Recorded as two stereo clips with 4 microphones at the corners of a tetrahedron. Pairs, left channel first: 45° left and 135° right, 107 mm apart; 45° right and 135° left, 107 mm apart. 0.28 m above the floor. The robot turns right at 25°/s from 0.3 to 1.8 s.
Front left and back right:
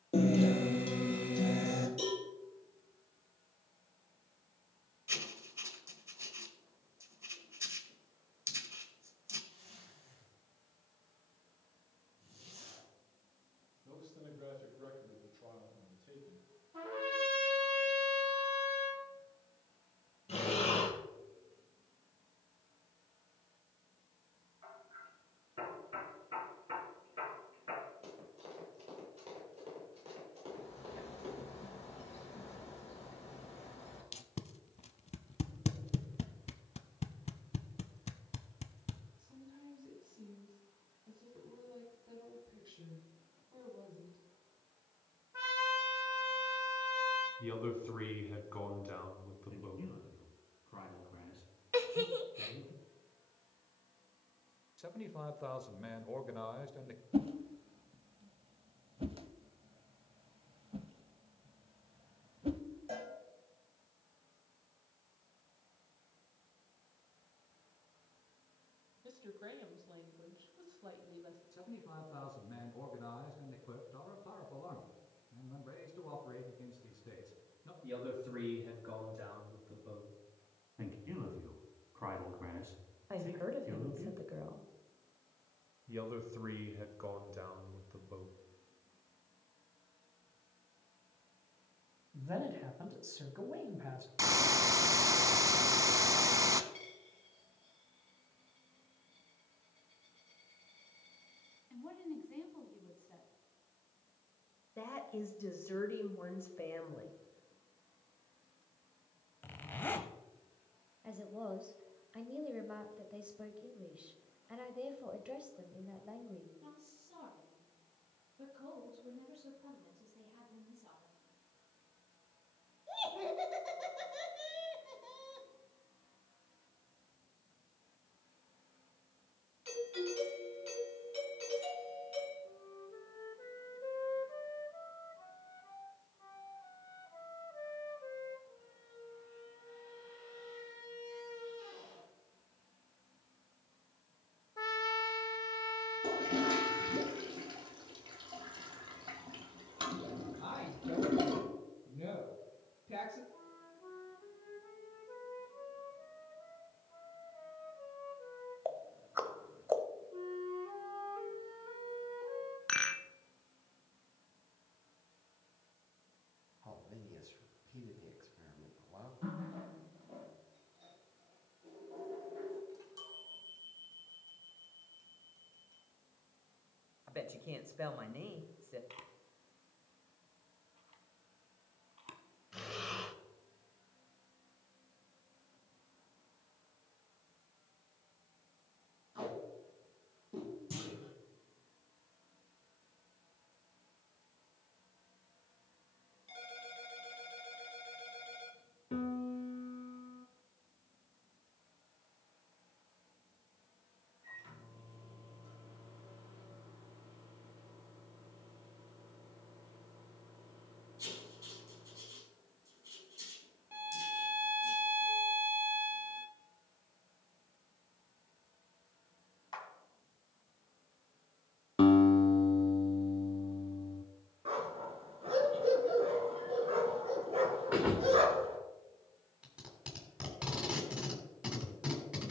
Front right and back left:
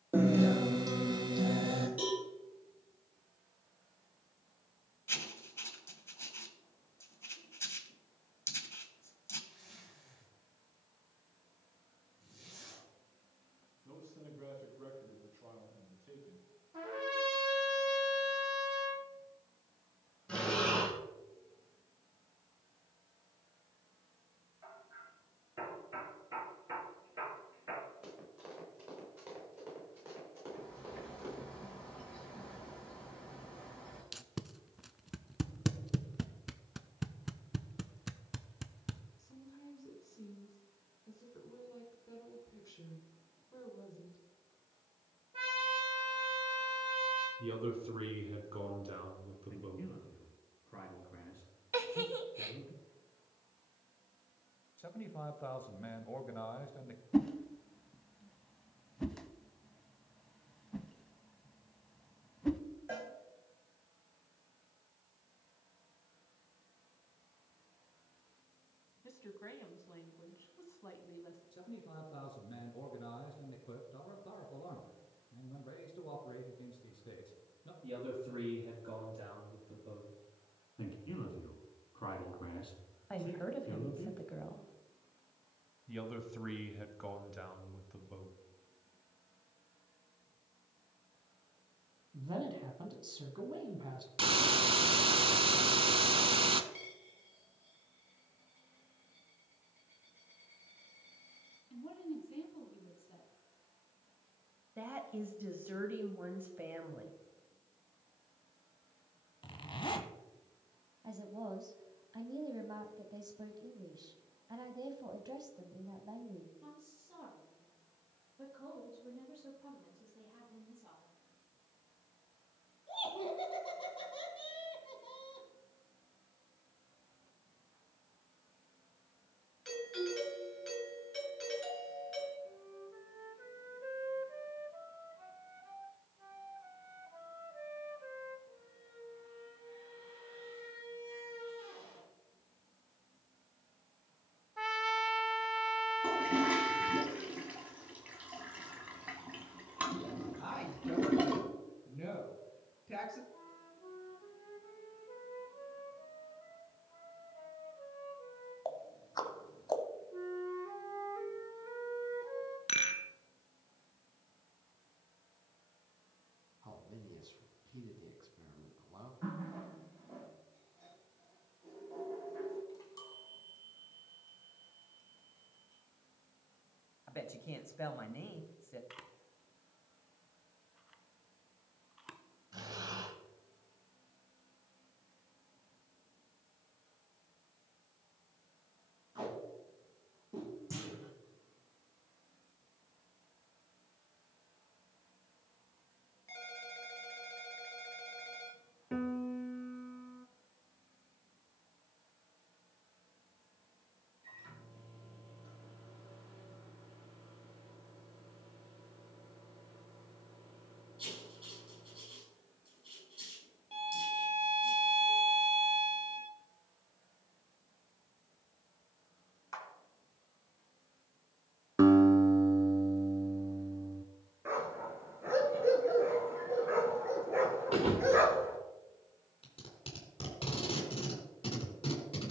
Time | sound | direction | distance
0.1 | a guitar | 65° left | 1.5 m
2.0 | a cowbell | 150° right | 5.5 m
5.1 | writing | 90° right | 1.0 m
9.5 | a zipper | 140° right | 5 m
13.8 | a man speaking | 165° right | 2.5 m
16.7 | a trumpet | straight behind | 5.5 m
20.3 | breathing | 35° left | 3 m
24.6 | hammering | 170° right | 5 m
28.0 | running footsteps | 145° right | 6.5 m
30.5 | a bird | 35° left | 3.5 m
34.1 | tape being pulled | 45° left | 0.6 m
39.2 | a woman speaking | 95° right | 3 m
45.3 | a trumpet | 165° left | 4 m
47.4 | a man speaking | 115° left | 2.5 m
49.5 | a man speaking | 20° left | 3.5 m
51.7 | a giggle | straight behind | 0.9 m
54.8 | a man speaking | 60° right | 1.0 m
57.1 | a whoosh | 130° right | 0.6 m
62.9 | a cowbell | 155° right | 4.5 m
69.0 | a woman speaking | 100° right | 1.5 m
71.5 | a man speaking | 10° right | 3 m
77.8 | a man speaking | 170° left | 4 m
80.8 | a man speaking | 75° right | 2.5 m
83.1 | a woman speaking | 110° right | 1.3 m
85.9 | a man speaking | 140° right | 1.2 m
92.1 | a man speaking | 165° left | 2 m
94.2 | a hiss | 165° left | 0.7 m
96.7 | a dropped coin | 150° right | 3.5 m
101.7 | a woman speaking | 30° right | 2.5 m
104.8 | a woman speaking | 85° left | 1.5 m
109.4 | a zipper | 25° right | 1.0 m
111.0 | a woman speaking | 150° left | 1.5 m
116.6 | a woman speaking | 155° right | 6.5 m
122.9 | laughter | 50° right | 2.5 m
129.7 | a doorbell | 135° right | 5 m
132.4 | a flute | 80° left | 1.0 m
138.5 | a squeak | 165° left | 6 m
144.6 | a trumpet | 55° left | 0.9 m
146.0 | a toilet flushing | 155° right | 1.8 m
150.4 | a woman speaking | 135° right | 5 m
153.3 | a flute | 15° right | 4 m
158.7 | ticking | 75° right | 1.0 m
160.1 | a flute | 170° right | 1.5 m
162.7 | a rattle | 35° right | 0.8 m
166.6 | a man speaking | 170° left | 1.9 m
169.2 | a running tap | 165° right | 6 m
172.7 | a chime | 90° right | 2.5 m
177.1 | a man speaking | 85° right | 1.0 m
178.9 | a camera shutter | 140° right | 0.8 m
182.5 | breathing | 140° left | 0.9 m
189.2 | tape being pulled | 175° right | 5 m
190.7 | a clunk | 165° right | 5.5 m
196.3 | a ringtone | 110° right | 2.5 m
198.9 | a piano | 45° left | 0.9 m
204.2 | a microwave | 175° left | 5.5 m
211.0 | writing | 170° left | 6 m
213.7 | a violin | 155° left | 0.7 m
219.5 | a clap | 5° left | 2.5 m
221.8 | a guitar | 75° left | 0.8 m
224.4 | a dog barking | 160° right | 1.8 m
227.7 | a thud | 155° left | 3.5 m
229.4 | tape being pulled | 55° right | 3 m